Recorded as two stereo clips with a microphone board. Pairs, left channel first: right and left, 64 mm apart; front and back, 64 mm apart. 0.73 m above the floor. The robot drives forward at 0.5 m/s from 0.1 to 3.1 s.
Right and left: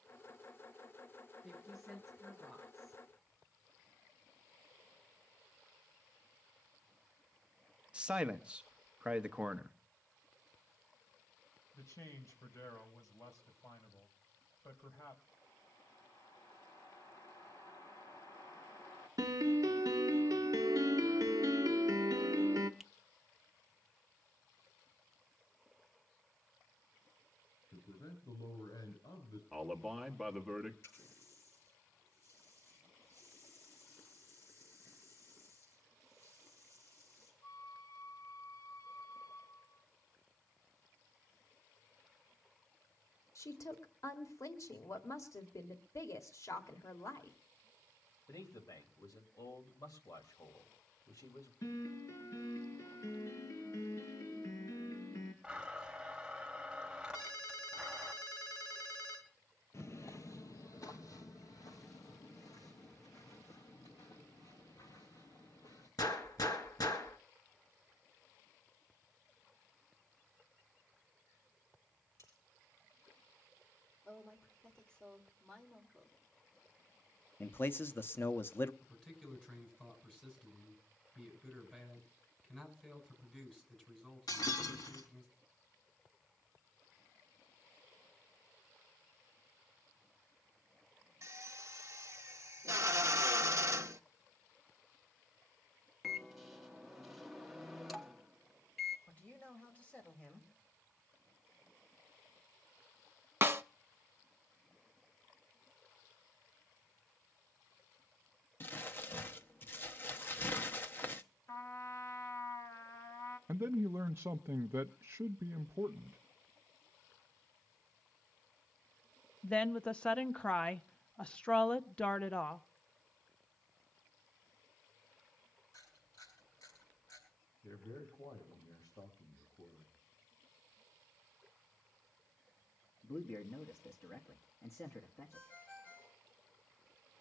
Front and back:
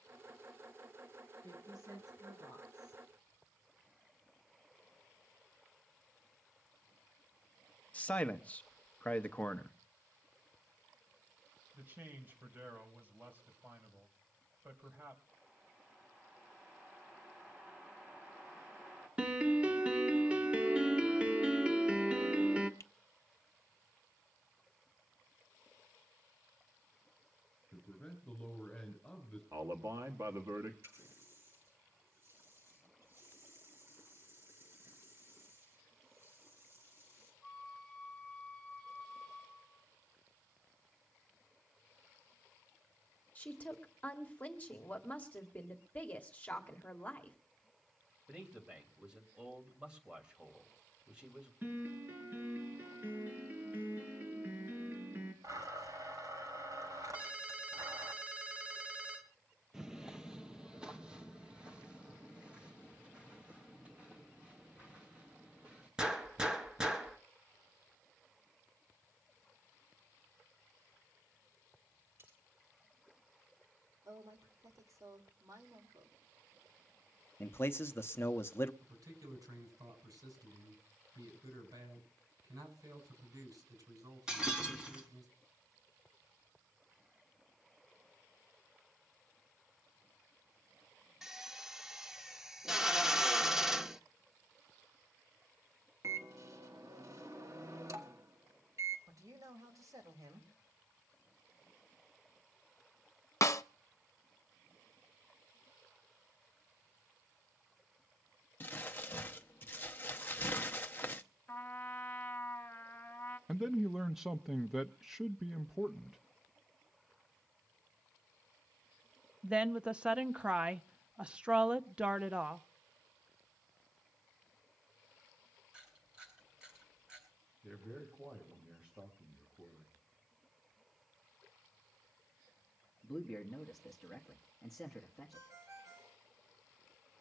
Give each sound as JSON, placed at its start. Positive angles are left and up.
{"t": 1.4, "sound": "a woman speaking", "azimuth_deg": -175, "distance_m": 9.5}
{"t": 7.9, "sound": "a man speaking", "azimuth_deg": 40, "distance_m": 0.7}
{"t": 11.7, "sound": "a man speaking", "azimuth_deg": -120, "distance_m": 3.5}
{"t": 15.3, "sound": "a whoosh", "azimuth_deg": -110, "distance_m": 6.5}
{"t": 19.2, "sound": "a piano", "azimuth_deg": 110, "distance_m": 0.7}
{"t": 22.8, "sound": "a finger snap", "azimuth_deg": 5, "distance_m": 0.8}
{"t": 27.7, "sound": "a man speaking", "azimuth_deg": -70, "distance_m": 4.0}
{"t": 29.5, "sound": "a man speaking", "azimuth_deg": -175, "distance_m": 1.6}
{"t": 30.8, "sound": "a running tap", "azimuth_deg": -130, "distance_m": 7.5}
{"t": 37.4, "sound": "a flute", "azimuth_deg": -85, "distance_m": 3.5}
{"t": 43.4, "sound": "a woman speaking", "azimuth_deg": -65, "distance_m": 1.7}
{"t": 48.3, "sound": "a man speaking", "azimuth_deg": -105, "distance_m": 3.5}
{"t": 51.6, "sound": "a piano", "azimuth_deg": -120, "distance_m": 3.5}
{"t": 55.4, "sound": "a blender", "azimuth_deg": 170, "distance_m": 2.5}
{"t": 57.1, "sound": "a ringtone", "azimuth_deg": -110, "distance_m": 2.5}
{"t": 59.7, "sound": "footsteps", "azimuth_deg": -100, "distance_m": 1.0}
{"t": 66.0, "sound": "a gunshot", "azimuth_deg": -105, "distance_m": 1.9}
{"t": 72.2, "sound": "cutlery clinking", "azimuth_deg": -130, "distance_m": 8.5}
{"t": 74.0, "sound": "a woman speaking", "azimuth_deg": -165, "distance_m": 3.0}
{"t": 77.4, "sound": "a man speaking", "azimuth_deg": -40, "distance_m": 0.8}
{"t": 78.8, "sound": "a man speaking", "azimuth_deg": -165, "distance_m": 7.0}
{"t": 84.3, "sound": "breaking glass", "azimuth_deg": -105, "distance_m": 3.5}
{"t": 91.2, "sound": "a drill", "azimuth_deg": 100, "distance_m": 0.9}
{"t": 96.0, "sound": "a microwave", "azimuth_deg": 180, "distance_m": 1.2}
{"t": 99.1, "sound": "a man speaking", "azimuth_deg": -155, "distance_m": 3.5}
{"t": 103.4, "sound": "a snare drum", "azimuth_deg": 40, "distance_m": 0.6}
{"t": 108.6, "sound": "crumpling", "azimuth_deg": -45, "distance_m": 0.7}
{"t": 111.5, "sound": "a trumpet", "azimuth_deg": -55, "distance_m": 0.9}
{"t": 113.5, "sound": "a man speaking", "azimuth_deg": 100, "distance_m": 0.5}
{"t": 119.4, "sound": "a woman speaking", "azimuth_deg": -140, "distance_m": 0.5}
{"t": 125.7, "sound": "a camera shutter", "azimuth_deg": -105, "distance_m": 6.0}
{"t": 127.6, "sound": "a man speaking", "azimuth_deg": -110, "distance_m": 3.5}
{"t": 133.0, "sound": "a man speaking", "azimuth_deg": -80, "distance_m": 1.2}
{"t": 135.3, "sound": "a ringtone", "azimuth_deg": -150, "distance_m": 5.0}